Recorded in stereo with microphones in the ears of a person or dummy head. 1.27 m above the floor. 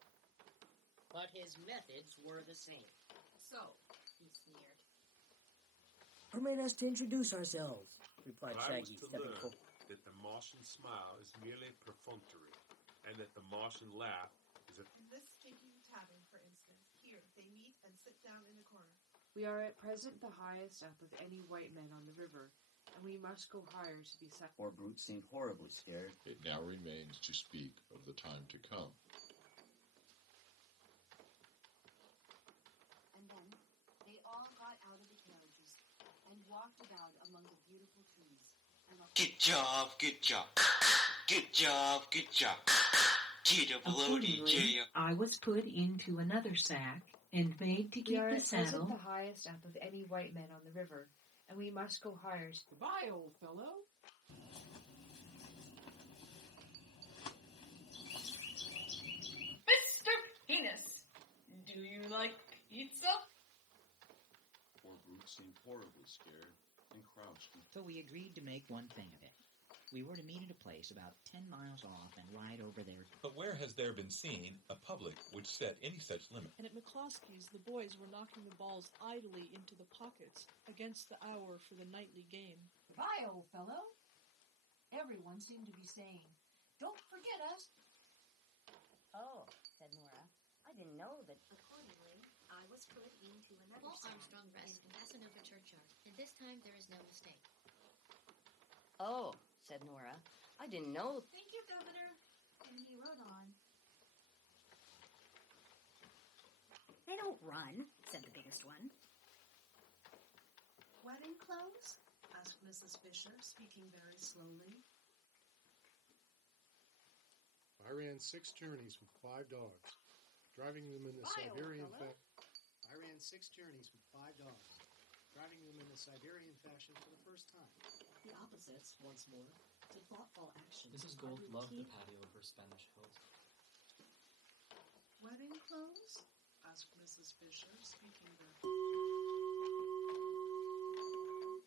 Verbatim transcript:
But his methods were the same. So, he sneered. Permit us to introduce ourselves, replied but Shaggy, stepping forward. That the Martian smile is merely perfunctory, and that the Martian laugh is a... In this stinking tavern, for instance, here they meet and sit down in a corner. We are at present the highest up of any white men on the river, and we must go higher to be second. Poor brute seemed horribly scared. It now remains to speak of the time to come. And then they all got out of the carriages and walked about among the beautiful trees. And good job, good job, good job, good job. Accordingly, I was put into another sack and made to keep the saddle. We are the highest up of any white men on the river, and we must go higher. Goodbye, old fellow. Mister Penis, do you like pizza? Poor brute seemed horribly scared and crouched. So we agreed to make one thing of it. We were to meet at a place about ten miles off and ride over there. But where has there been seen a public which set any such limit? And at McCloskey's, the boys were knocking the balls idly into the pockets against the hour for the nightly game. Goodbye, old fellow. Everyone seemed to be saying, don't forget us. Oh, said Nora. I didn't know that. Accordingly, I was put into another Paul Armstrong rests in Casanova Churchyard, and this time there is no mistake. Oh, said Nora. I didn't know. Thank you, Governor. And he rode on. They don't run, said the biggest one. Wedding clothes? Asked Missus Fisher, speaking very slowly. I ran six journeys with five dogs, driving them in the Bye, Siberian fashion. I ran six journeys with five dogs, driving them in the Siberian fashion for the first time. The opposites, once more, to thoughtful action. Missus Gold loved the patio of her Spanish host. Wedding clothes? Asked Missus Fisher, speaking very...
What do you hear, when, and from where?
1.1 s a man speaking: 20° right (ahead or behind), 0.6 m; by 3.0 s 70° right (ahead or behind), 1.6 m
3.4 s a woman speaking: 75° right (ahead or behind), 1.4 m
6.3 s a man speaking: 15° right (ahead or behind), 0.5 m
8.5 s a man speaking: 55° right (ahead or behind), 0.8 m
14.9 s a woman speaking: 70° right (ahead or behind), 2 m
19.4 s a woman speaking: 60° right (ahead or behind), 0.6 m
24.6 s a man speaking: 15° left (ahead or behind), 1.4 m
26.2 s a man speaking: 30° right (ahead or behind), 0.9 m
33.1 s a woman speaking: 80° right, 2.5 m
39.2 s singing: centre (ahead or behind), 0.5 m
43.9 s a woman speaking: 10° left (ahead or behind), 1.6 m
48.1 s a woman speaking: 5° left (ahead or behind), 1.1 m
52.7 s a woman speaking: 70° right (ahead or behind), 0.7 m
54.3 s a bird: 25° left (ahead or behind), 0.9 m
59.7 s a shout: 10° left (ahead or behind), 2.5 m
64.8 s a man speaking: 25° left (ahead or behind), 1.2 m
67.7 s a man speaking: 40° right (ahead or behind), 0.5 m
73.2 s a man speaking: 30° right (ahead or behind), 0.7 m
76.6 s a woman speaking: 35° right (ahead or behind), 0.6 m
82.9 s a woman speaking: 50° right (ahead or behind), 1.3 m
89.1 s a woman speaking: 10° right (ahead or behind), 0.6 m
91.5 s a woman speaking: 75° right (ahead or behind), 1.6 m
93.8 s a woman speaking: 55° right (ahead or behind), 1.1 m
99.0 s a woman speaking: 5° left (ahead or behind), 0.8 m
101.3 s a woman speaking: 80° right, 2.5 m
107.1 s a woman speaking: 10° left (ahead or behind), 0.9 m
111.0 s a woman speaking: 85° right, 2 m
117.8 s a man speaking: 40° right (ahead or behind), 0.6 m
121.1 s a woman speaking: 40° left (ahead or behind), 0.7 m
122.8 s a man speaking: 45° left (ahead or behind), 1.1 m
128.2 s a man speaking: 60° right (ahead or behind), 1.0 m
130.9 s a man speaking: 25° right (ahead or behind), 1.2 m
135.2 s a woman speaking: 70° right (ahead or behind), 2 m
138.6 s a bell: 75° right (ahead or behind), 2 m